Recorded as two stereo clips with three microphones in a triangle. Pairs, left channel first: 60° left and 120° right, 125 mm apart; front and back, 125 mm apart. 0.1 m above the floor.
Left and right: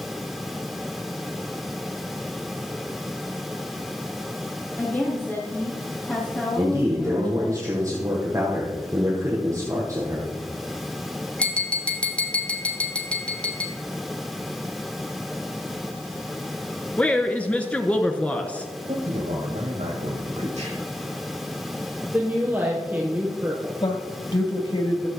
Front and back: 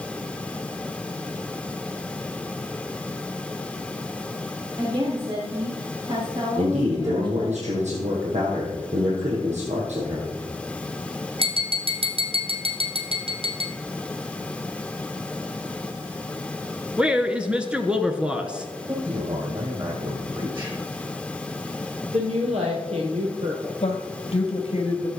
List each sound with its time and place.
4.8 s a woman speaking: 135° left, 3.5 m
6.6 s a man speaking: straight behind, 3 m
11.4 s tapping: 140° left, 1.6 m
17.0 s a woman speaking: 115° left, 1.1 m
18.9 s a man speaking: 130° right, 5 m
22.0 s a woman speaking: 170° left, 1.9 m
23.8 s a woman speaking: 20° left, 2.5 m